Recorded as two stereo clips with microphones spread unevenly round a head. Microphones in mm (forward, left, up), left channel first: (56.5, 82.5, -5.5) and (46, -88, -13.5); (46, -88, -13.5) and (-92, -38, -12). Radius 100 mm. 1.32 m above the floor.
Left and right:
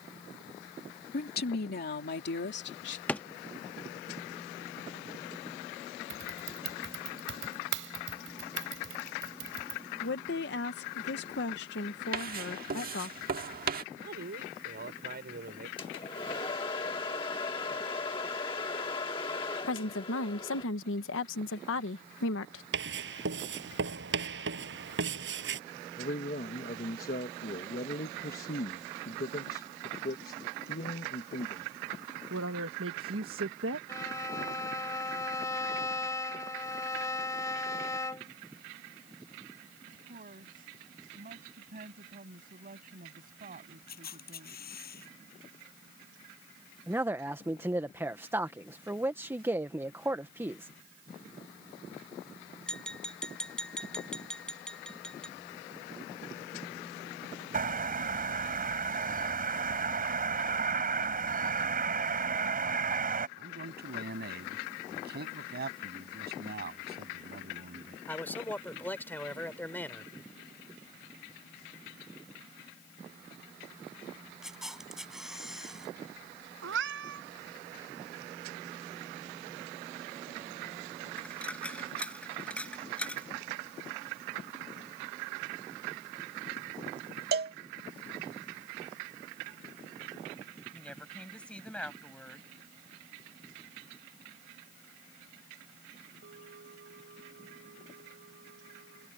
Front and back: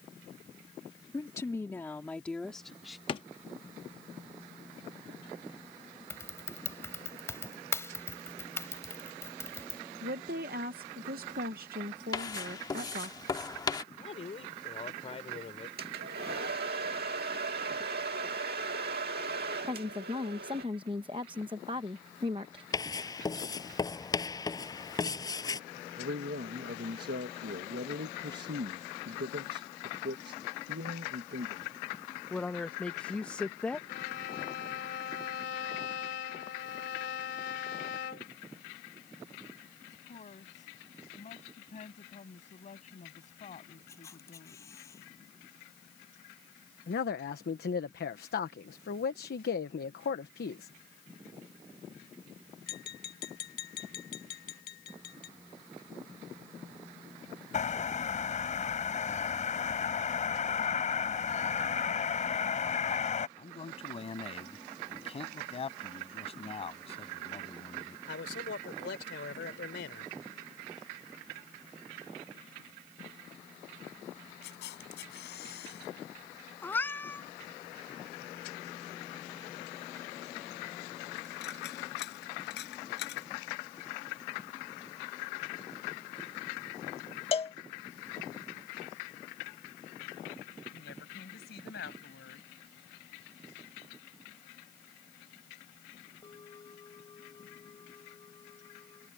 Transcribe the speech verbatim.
Bring to me now, my dearest. Would they ask this question for her at Rock? I'll try it a little bit. Presence of mind sometimes means absence of body, remarked. Every one of himself will readily perceive the difference betwixt feeling and thinking. What on earth makes you sit that? Another asked me to knit a pair of stockings, for which she gave me a quart of peas. I'm going to lay an egg. I can't look after you just now, said the mother one day. I was somewhat perplexed, however, at their manner. Afterward.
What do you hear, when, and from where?
1.1 s a woman speaking: 55° left; by 3.0 s 70° left
3.1 s a drawer: 15° left
6.1 s typing on a keyboard: 95° right
10.0 s a woman speaking: 120° left
12.1 s writing: 80° right
13.9 s a man speaking: 65° right
15.8 s a hair dryer: 150° left
19.6 s a woman speaking: 90° left
22.7 s writing: 85° right
26.0 s a man speaking: 135° left
32.3 s a woman speaking: 100° right
33.9 s a violin: 15° left
39.9 s a woman speaking: 55° right
43.9 s a camera shutter: 55° left
46.9 s a man speaking: 20° right
52.7 s tapping: straight ahead
57.5 s a bird: 55° right
63.4 s a man speaking: 70° right
68.1 s a man speaking: 5° left
74.4 s a camera shutter: 5° right
76.6 s a cat meowing: 95° right
81.2 s a dropped coin: 5° left
87.3 s a cowbell: 70° right
90.7 s a woman speaking: 5° left
96.2 s a bell: 80° right